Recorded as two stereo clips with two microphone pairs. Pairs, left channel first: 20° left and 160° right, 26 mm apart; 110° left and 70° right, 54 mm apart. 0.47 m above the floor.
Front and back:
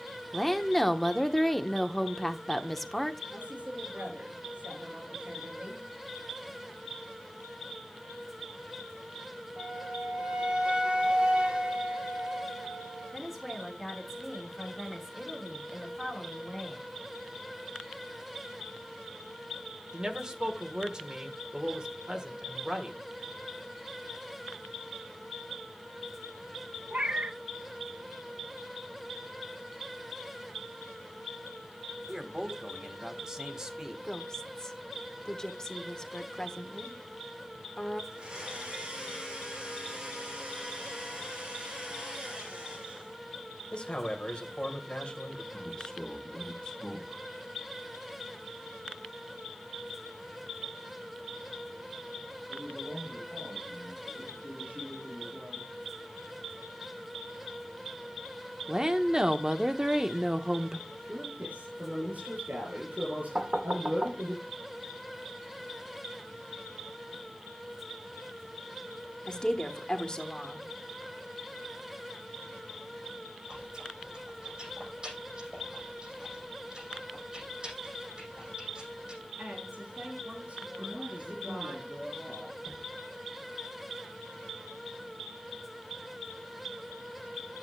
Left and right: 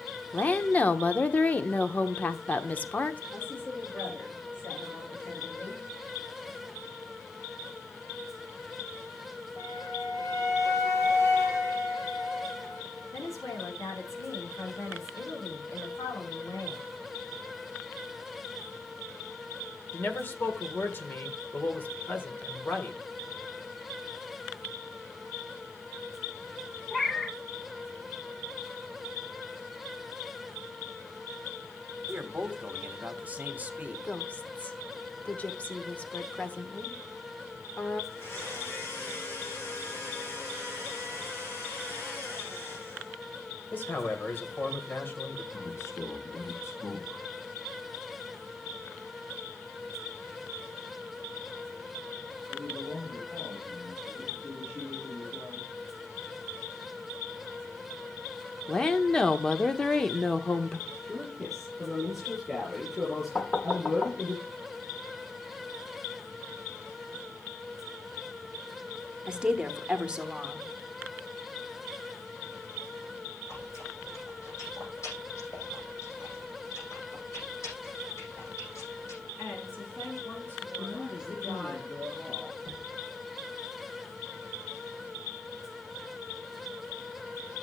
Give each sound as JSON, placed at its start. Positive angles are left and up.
{"t": 0.3, "sound": "a woman speaking", "azimuth_deg": 85, "distance_m": 0.8}
{"t": 3.3, "sound": "a woman speaking", "azimuth_deg": 160, "distance_m": 7.5}
{"t": 9.6, "sound": "a flute", "azimuth_deg": 145, "distance_m": 6.0}
{"t": 13.1, "sound": "a woman speaking", "azimuth_deg": 115, "distance_m": 4.5}
{"t": 19.9, "sound": "a man speaking", "azimuth_deg": 145, "distance_m": 1.6}
{"t": 26.9, "sound": "a cat meowing", "azimuth_deg": -165, "distance_m": 0.8}
{"t": 32.1, "sound": "a man speaking", "azimuth_deg": -105, "distance_m": 1.5}
{"t": 34.0, "sound": "a woman speaking", "azimuth_deg": 65, "distance_m": 1.2}
{"t": 38.1, "sound": "a blender", "azimuth_deg": 145, "distance_m": 7.0}
{"t": 43.7, "sound": "a man speaking", "azimuth_deg": 60, "distance_m": 2.0}
{"t": 45.5, "sound": "a man speaking", "azimuth_deg": 70, "distance_m": 3.5}
{"t": 52.5, "sound": "a man speaking", "azimuth_deg": 160, "distance_m": 6.5}
{"t": 58.7, "sound": "a woman speaking", "azimuth_deg": 165, "distance_m": 0.7}
{"t": 60.9, "sound": "a man speaking", "azimuth_deg": -165, "distance_m": 8.5}
{"t": 63.4, "sound": "knocking", "azimuth_deg": 165, "distance_m": 0.7}
{"t": 69.2, "sound": "a woman speaking", "azimuth_deg": -5, "distance_m": 1.5}
{"t": 73.5, "sound": "chewing", "azimuth_deg": 140, "distance_m": 7.0}
{"t": 79.4, "sound": "a woman speaking", "azimuth_deg": 160, "distance_m": 5.5}
{"t": 80.8, "sound": "a man speaking", "azimuth_deg": -155, "distance_m": 4.0}
{"t": 82.6, "sound": "knocking", "azimuth_deg": 80, "distance_m": 5.5}